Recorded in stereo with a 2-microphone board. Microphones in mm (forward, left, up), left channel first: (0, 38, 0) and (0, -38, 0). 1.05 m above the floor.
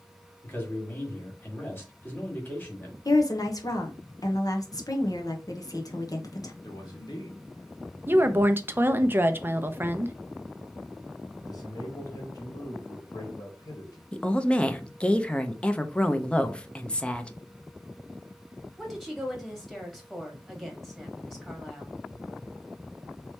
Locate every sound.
0.4 s a man speaking: 30° left (ahead or behind), 1.8 m
3.0 s a woman speaking: 55° left (ahead or behind), 1.1 m
6.6 s a man speaking: 70° left (ahead or behind), 1.8 m
8.1 s a woman speaking: 30° right (ahead or behind), 0.5 m
11.4 s a man speaking: 60° left (ahead or behind), 1.9 m
14.1 s a woman speaking: 15° left (ahead or behind), 0.6 m
18.8 s a woman speaking: centre (ahead or behind), 1.5 m